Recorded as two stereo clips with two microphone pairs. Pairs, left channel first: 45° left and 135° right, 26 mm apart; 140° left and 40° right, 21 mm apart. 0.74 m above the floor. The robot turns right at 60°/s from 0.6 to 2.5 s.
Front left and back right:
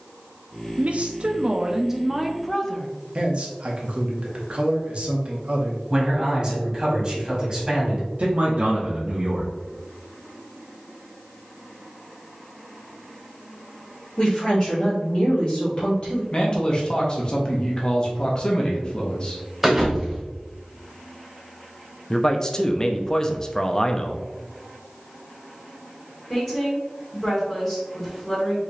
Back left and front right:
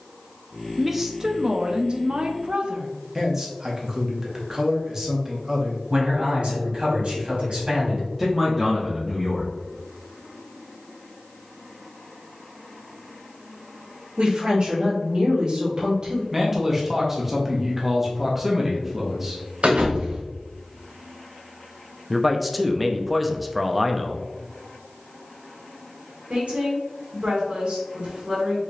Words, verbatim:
Mister Morland and my brother. Hence, I concluded that the color is something other. When her eyes had recovered, she felt expanded. Think Mike Donovan of New York. We French are not nearly so punctilious. Mantelish talks of something he calls proximity influence. Your bites, too, may be poisonous, for all I know. Fainting, breathless, with fluttering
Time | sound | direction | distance
0.8 | a woman speaking | 130° right | 0.7 m
3.1 | a man speaking | 105° right | 1.1 m
5.9 | a man speaking | 70° right | 1.9 m
8.2 | a man speaking | 130° right | 0.8 m
14.2 | a woman speaking | 5° right | 2 m
16.3 | a man speaking | 25° left | 1.0 m
19.6 | a thud | 50° right | 1.8 m
22.1 | a man speaking | 40° left | 0.5 m
26.3 | a woman speaking | 25° right | 2 m